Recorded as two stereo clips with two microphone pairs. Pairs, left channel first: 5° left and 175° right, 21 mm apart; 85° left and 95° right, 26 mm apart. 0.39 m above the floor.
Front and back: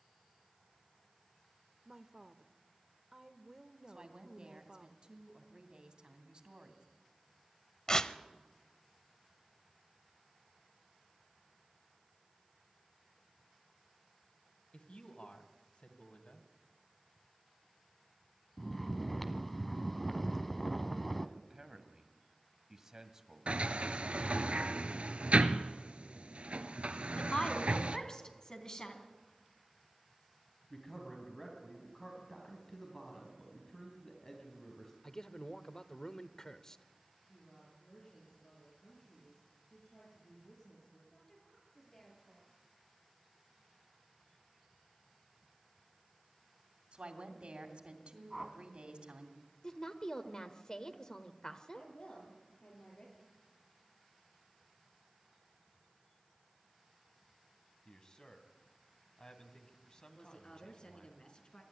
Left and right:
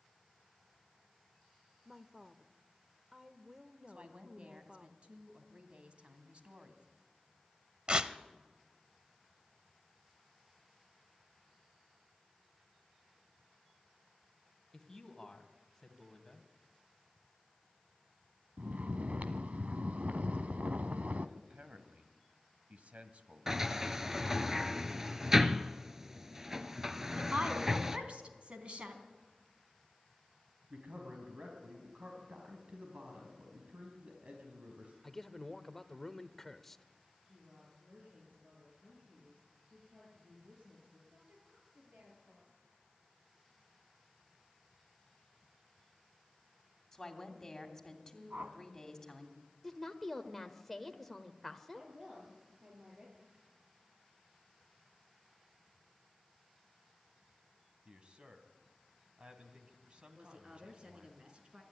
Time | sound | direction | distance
1.9 | a woman speaking | 150° right | 0.8 m
3.9 | a woman speaking | 135° right | 2.5 m
7.9 | tearing paper | 50° right | 0.8 m
14.7 | a man speaking | 10° left | 2 m
18.6 | snoring | 80° right | 0.9 m
21.4 | a man speaking | 120° right | 1.8 m
23.5 | a sliding door | 165° right | 1.0 m
27.2 | a woman speaking | 55° right | 3.5 m
30.7 | a man speaking | 70° right | 3.5 m
35.0 | a man speaking | 20° left | 0.9 m
37.3 | a woman speaking | 50° right | 8 m
41.1 | a woman speaking | 70° right | 7.5 m
46.9 | a woman speaking | 165° left | 3 m
48.3 | a whoosh | 105° right | 2 m
49.6 | a woman speaking | 10° left | 1.1 m
51.7 | a woman speaking | 30° right | 8 m
57.9 | a man speaking | 45° right | 2.5 m
60.1 | a woman speaking | 45° right | 3.5 m